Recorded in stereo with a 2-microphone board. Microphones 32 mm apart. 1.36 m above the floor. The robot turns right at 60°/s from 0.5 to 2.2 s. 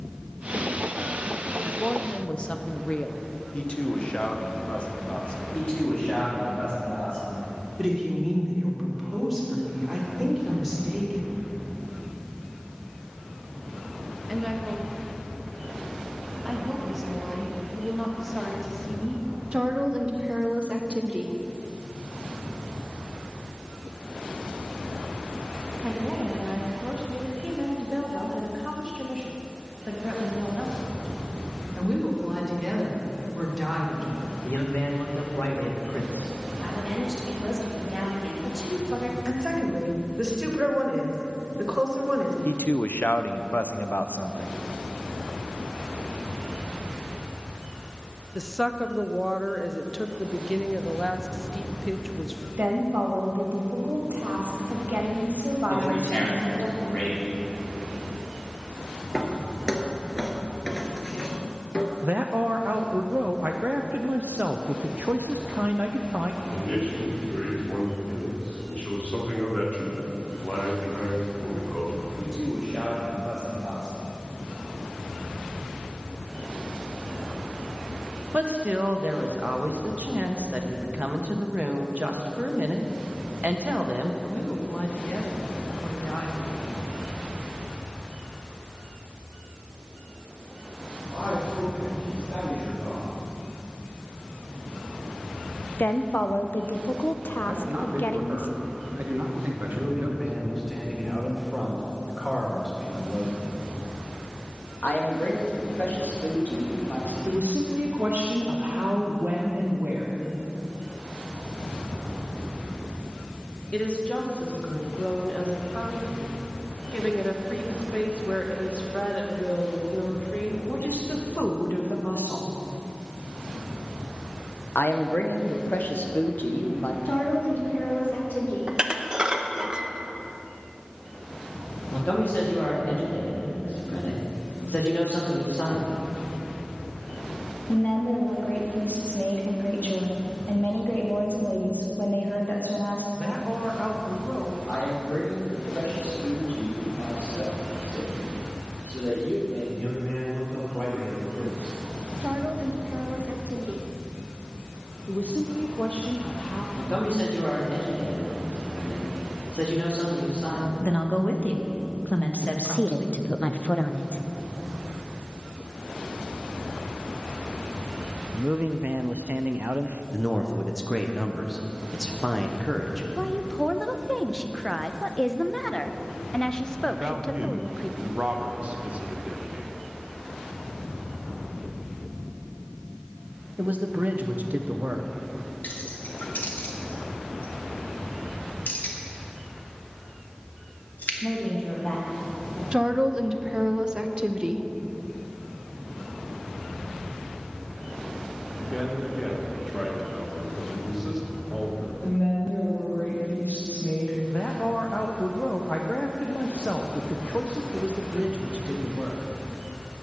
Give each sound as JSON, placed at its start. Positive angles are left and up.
{"t": 1.6, "sound": "a woman speaking", "azimuth_deg": 5, "distance_m": 0.6}
{"t": 3.5, "sound": "a man speaking", "side_deg": 35, "distance_m": 1.2}
{"t": 5.5, "sound": "a man speaking", "side_deg": 40, "distance_m": 3.5}
{"t": 7.8, "sound": "a woman speaking", "side_deg": -5, "distance_m": 3.0}
{"t": 14.3, "sound": "a woman speaking", "side_deg": 0, "distance_m": 1.6}
{"t": 19.5, "sound": "a woman speaking", "side_deg": -35, "distance_m": 1.0}
{"t": 25.8, "sound": "a woman speaking", "side_deg": -25, "distance_m": 1.2}
{"t": 31.8, "sound": "a woman speaking", "side_deg": 0, "distance_m": 2.5}
{"t": 34.4, "sound": "a man speaking", "side_deg": 80, "distance_m": 1.7}
{"t": 36.6, "sound": "a woman speaking", "side_deg": 15, "distance_m": 2.5}
{"t": 39.2, "sound": "a woman speaking", "side_deg": -25, "distance_m": 1.7}
{"t": 42.5, "sound": "a man speaking", "side_deg": 75, "distance_m": 0.5}
{"t": 48.4, "sound": "a woman speaking", "side_deg": 0, "distance_m": 0.6}
{"t": 52.6, "sound": "a woman speaking", "side_deg": -85, "distance_m": 2.0}
{"t": 55.7, "sound": "a man speaking", "side_deg": 65, "distance_m": 3.0}
{"t": 59.1, "sound": "footsteps", "side_deg": -5, "distance_m": 1.5}
{"t": 62.0, "sound": "a man speaking", "side_deg": -65, "distance_m": 0.5}
{"t": 66.4, "sound": "a man speaking", "side_deg": 45, "distance_m": 3.0}
{"t": 72.2, "sound": "a man speaking", "side_deg": 0, "distance_m": 2.0}
{"t": 78.3, "sound": "a woman speaking", "side_deg": -50, "distance_m": 1.0}
{"t": 84.2, "sound": "a woman speaking", "side_deg": 65, "distance_m": 1.6}
{"t": 90.9, "sound": "a man speaking", "side_deg": 50, "distance_m": 2.5}
{"t": 95.8, "sound": "a woman speaking", "side_deg": 85, "distance_m": 0.6}
{"t": 97.5, "sound": "a man speaking", "side_deg": -70, "distance_m": 1.7}
{"t": 99.7, "sound": "a man speaking", "side_deg": 5, "distance_m": 2.5}
{"t": 104.8, "sound": "a man speaking", "side_deg": 55, "distance_m": 1.9}
{"t": 107.2, "sound": "a woman speaking", "side_deg": -80, "distance_m": 1.5}
{"t": 113.7, "sound": "a woman speaking", "side_deg": 45, "distance_m": 1.6}
{"t": 120.7, "sound": "a woman speaking", "side_deg": 70, "distance_m": 1.7}
{"t": 124.8, "sound": "a man speaking", "side_deg": 70, "distance_m": 1.1}
{"t": 127.0, "sound": "a woman speaking", "side_deg": 80, "distance_m": 2.5}
{"t": 128.7, "sound": "dishes clattering", "side_deg": -25, "distance_m": 0.7}
{"t": 131.9, "sound": "a man speaking", "side_deg": 80, "distance_m": 3.0}
{"t": 137.7, "sound": "a woman speaking", "side_deg": 65, "distance_m": 1.9}
{"t": 143.2, "sound": "a man speaking", "side_deg": 30, "distance_m": 1.5}
{"t": 144.7, "sound": "a man speaking", "side_deg": 70, "distance_m": 3.5}
{"t": 149.7, "sound": "a man speaking", "side_deg": 50, "distance_m": 4.0}
{"t": 152.2, "sound": "a woman speaking", "side_deg": -65, "distance_m": 1.1}
{"t": 155.1, "sound": "a woman speaking", "side_deg": 45, "distance_m": 0.7}
{"t": 156.8, "sound": "a man speaking", "side_deg": 50, "distance_m": 3.0}
{"t": 160.8, "sound": "a woman speaking", "side_deg": 55, "distance_m": 1.1}
{"t": 162.4, "sound": "a woman speaking", "side_deg": 40, "distance_m": 0.6}
{"t": 168.3, "sound": "a man speaking", "side_deg": -65, "distance_m": 0.5}
{"t": 170.1, "sound": "a man speaking", "side_deg": 20, "distance_m": 0.8}
{"t": 173.2, "sound": "a woman speaking", "side_deg": 20, "distance_m": 0.6}
{"t": 176.9, "sound": "a man speaking", "side_deg": -40, "distance_m": 1.0}
{"t": 183.6, "sound": "a man speaking", "side_deg": -70, "distance_m": 0.9}
{"t": 185.6, "sound": "keys jangling", "side_deg": 70, "distance_m": 1.1}
{"t": 191.2, "sound": "a woman speaking", "side_deg": 30, "distance_m": 2.0}
{"t": 192.7, "sound": "a woman speaking", "side_deg": -25, "distance_m": 0.7}
{"t": 198.6, "sound": "a man speaking", "side_deg": 5, "distance_m": 2.5}
{"t": 202.0, "sound": "a woman speaking", "side_deg": 80, "distance_m": 4.0}
{"t": 204.3, "sound": "a man speaking", "side_deg": 50, "distance_m": 0.7}
{"t": 207.7, "sound": "a man speaking", "side_deg": -40, "distance_m": 1.1}